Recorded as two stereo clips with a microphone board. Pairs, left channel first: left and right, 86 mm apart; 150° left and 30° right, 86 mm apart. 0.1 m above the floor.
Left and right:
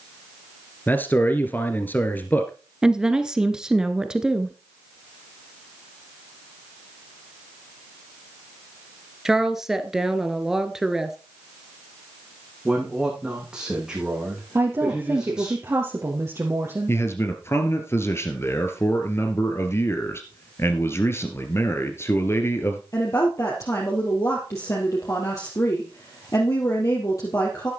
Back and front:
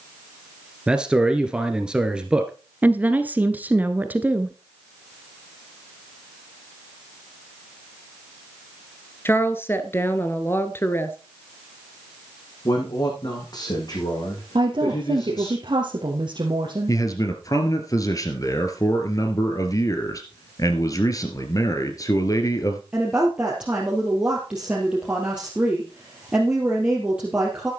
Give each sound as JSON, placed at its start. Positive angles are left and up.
{"t": 0.9, "sound": "a man speaking", "azimuth_deg": 40, "distance_m": 2.0}
{"t": 2.8, "sound": "a woman speaking", "azimuth_deg": -25, "distance_m": 1.3}
{"t": 9.2, "sound": "a woman speaking", "azimuth_deg": -170, "distance_m": 1.4}
{"t": 12.7, "sound": "a man speaking", "azimuth_deg": -170, "distance_m": 7.5}
{"t": 14.6, "sound": "a woman speaking", "azimuth_deg": -35, "distance_m": 2.5}
{"t": 16.9, "sound": "a man speaking", "azimuth_deg": 135, "distance_m": 2.0}
{"t": 22.9, "sound": "a woman speaking", "azimuth_deg": 45, "distance_m": 3.0}